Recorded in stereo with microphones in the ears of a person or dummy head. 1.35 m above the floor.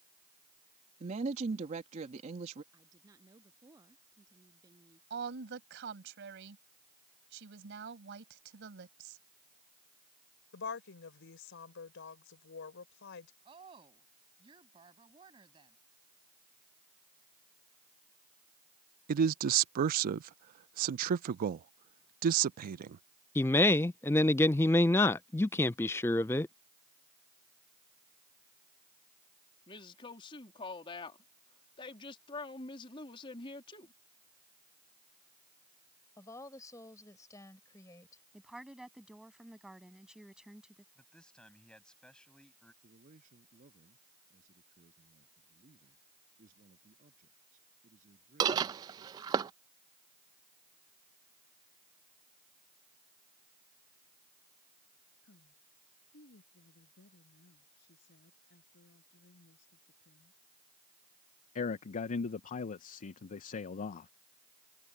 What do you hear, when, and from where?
1.0 s a woman speaking: 40° right (ahead or behind)
2.7 s a woman speaking: 20° right (ahead or behind)
5.1 s a woman speaking: 65° right (ahead or behind)
10.5 s a woman speaking: 70° left (ahead or behind)
13.4 s a woman speaking: 30° right (ahead or behind)
19.1 s a man speaking: 55° right (ahead or behind)
23.4 s a man speaking: 15° left (ahead or behind)
29.7 s a woman speaking: 30° left (ahead or behind)
36.2 s a woman speaking: 20° left (ahead or behind)
38.3 s a woman speaking: 5° right (ahead or behind)
41.0 s a man speaking: 5° left (ahead or behind)
42.8 s a man speaking: 45° right (ahead or behind)
48.4 s dishes clattering: 25° right (ahead or behind)
55.2 s a woman speaking: 65° left (ahead or behind)
61.5 s a man speaking: 45° left (ahead or behind)